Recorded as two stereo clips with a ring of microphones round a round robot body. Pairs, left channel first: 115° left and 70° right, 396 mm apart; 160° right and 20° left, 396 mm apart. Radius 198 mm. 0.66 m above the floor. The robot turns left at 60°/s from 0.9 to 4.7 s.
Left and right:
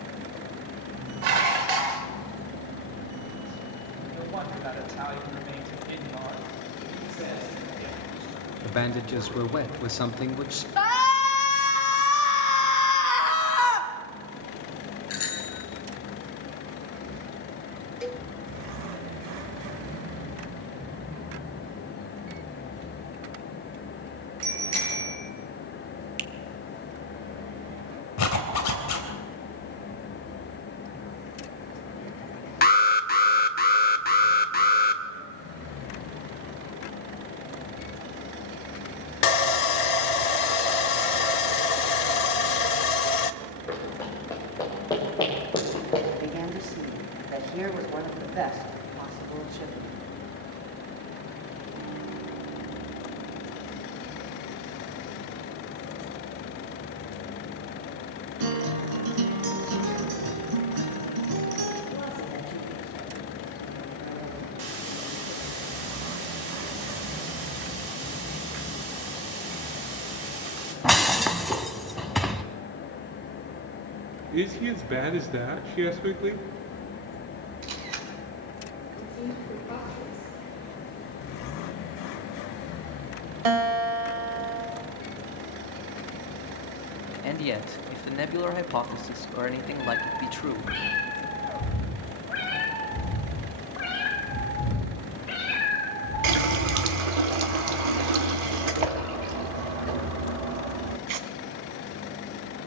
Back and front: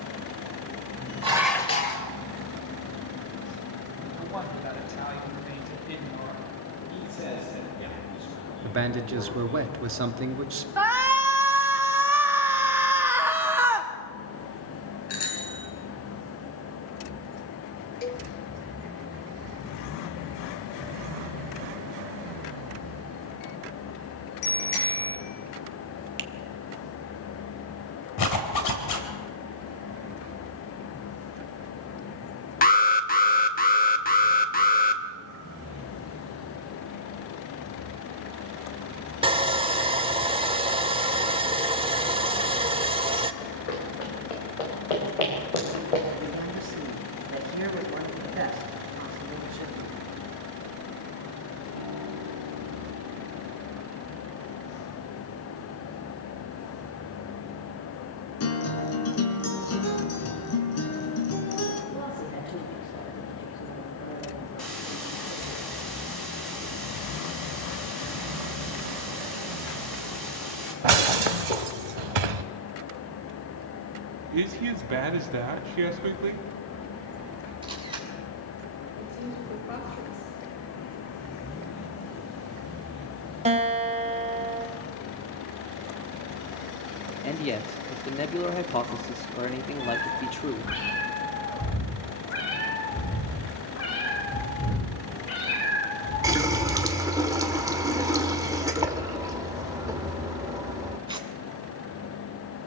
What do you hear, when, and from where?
1.2 s dishes clattering: 50° right, 2 m; by 2.1 s 105° right, 2 m
4.1 s a woman speaking: 55° right, 5 m; by 6.5 s 90° right, 5 m
6.9 s a man speaking: 95° right, 9.5 m
8.6 s a man speaking: 70° left, 1.4 m
10.8 s a shout: 105° left, 1.1 m
15.1 s a bicycle bell: 170° left, 5 m
18.0 s a cowbell: 155° right, 1.2 m
24.4 s a bicycle bell: 120° right, 9 m
26.2 s a finger snap: 35° right, 1.1 m
28.2 s a zipper: 160° left, 3 m
32.6 s an alarm: 155° left, 0.9 m
39.2 s sawing: 100° left, 0.6 m
43.4 s running footsteps: 160° right, 7.5 m; by 46.0 s 170° right, 8.5 m
46.1 s a man speaking: 40° right, 4.5 m
51.7 s a guitar: 120° right, 8 m
58.4 s a guitar: 105° right, 3 m
61.9 s a woman speaking: 155° left, 8.5 m
64.6 s a hiss: 70° right, 6 m
70.8 s breaking glass: 20° left, 1.0 m
74.3 s a man speaking: 5° right, 1.4 m
77.6 s a camera shutter: 55° right, 3 m
79.0 s a woman speaking: 170° right, 4 m
83.5 s a guitar: 50° right, 2.5 m
87.2 s a man speaking: 130° left, 1.2 m
89.8 s a cat meowing: 140° left, 7.5 m
96.2 s a running tap: 60° right, 1.3 m
101.1 s tearing paper: 55° right, 1.1 m